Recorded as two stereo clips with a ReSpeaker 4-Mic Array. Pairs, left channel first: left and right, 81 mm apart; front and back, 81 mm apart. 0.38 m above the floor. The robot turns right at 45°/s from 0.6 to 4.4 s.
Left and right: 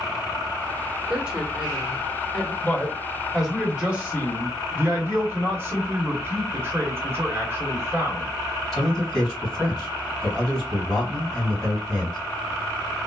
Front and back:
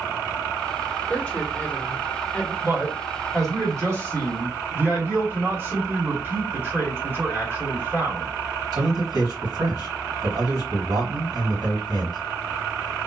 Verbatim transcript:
Gertrude Irving. But, as we have just seen, the ideal cannot simply repeat the traits which are actually found. Some of the fish were fresh, but others were rotten and without heads.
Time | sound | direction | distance
1.1 | a woman speaking | 40° right | 1.1 m
2.6 | a man speaking | 145° left | 1.7 m
8.7 | a man speaking | straight behind | 2.5 m